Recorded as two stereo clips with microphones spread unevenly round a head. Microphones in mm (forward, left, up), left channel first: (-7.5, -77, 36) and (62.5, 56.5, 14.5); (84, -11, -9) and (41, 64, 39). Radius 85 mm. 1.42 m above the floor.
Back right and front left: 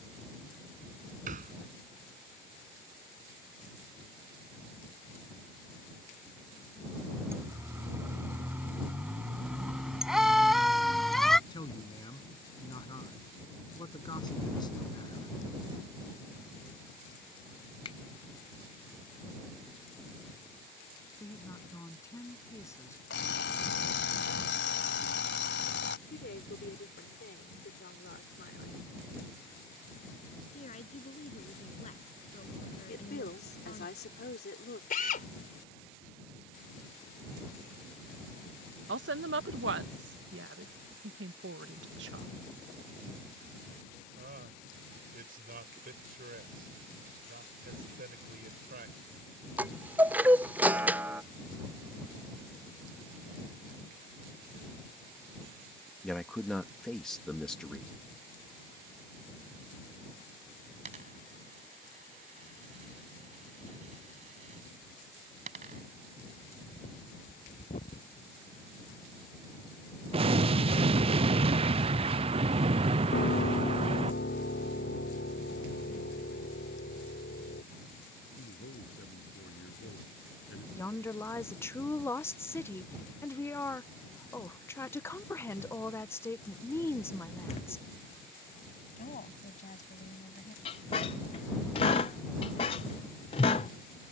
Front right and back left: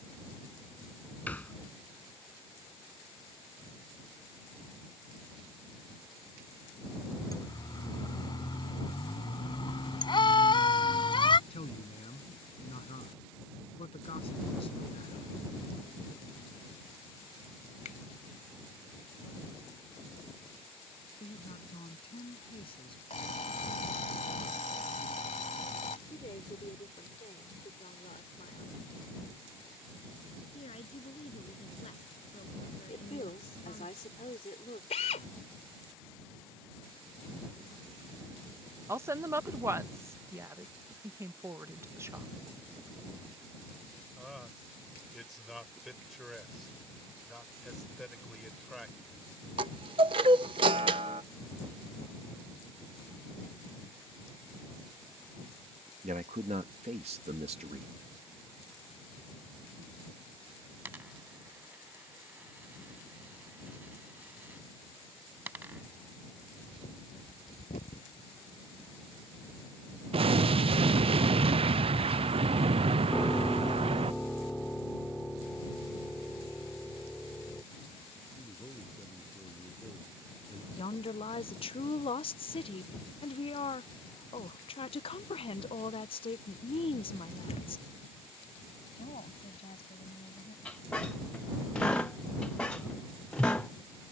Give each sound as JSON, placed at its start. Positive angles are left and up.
{"t": 1.3, "sound": "a thud", "azimuth_deg": 25}
{"t": 7.3, "sound": "a siren", "azimuth_deg": -10}
{"t": 11.5, "sound": "a man speaking", "azimuth_deg": -55}
{"t": 17.9, "sound": "a finger snap", "azimuth_deg": -85}
{"t": 21.2, "sound": "a woman speaking", "azimuth_deg": -45}
{"t": 23.1, "sound": "an alarm clock", "azimuth_deg": -125}
{"t": 26.1, "sound": "a woman speaking", "azimuth_deg": -100}
{"t": 30.5, "sound": "a woman speaking", "azimuth_deg": -75}
{"t": 32.9, "sound": "a woman speaking", "azimuth_deg": -100}
{"t": 34.9, "sound": "a drill", "azimuth_deg": -85}
{"t": 38.9, "sound": "a woman speaking", "azimuth_deg": 70}
{"t": 44.2, "sound": "a man speaking", "azimuth_deg": 35}
{"t": 49.6, "sound": "a chime", "azimuth_deg": 145}
{"t": 56.0, "sound": "a man speaking", "azimuth_deg": 155}
{"t": 60.9, "sound": "a dropped coin", "azimuth_deg": 110}
{"t": 66.4, "sound": "breathing", "azimuth_deg": -75}
{"t": 70.1, "sound": "an explosion", "azimuth_deg": 90}
{"t": 73.1, "sound": "a piano", "azimuth_deg": -150}
{"t": 78.4, "sound": "a man speaking", "azimuth_deg": -125}
{"t": 80.7, "sound": "a woman speaking", "azimuth_deg": -45}
{"t": 87.5, "sound": "a thud", "azimuth_deg": -70}
{"t": 89.0, "sound": "a woman speaking", "azimuth_deg": -80}
{"t": 90.7, "sound": "a squeak", "azimuth_deg": -165}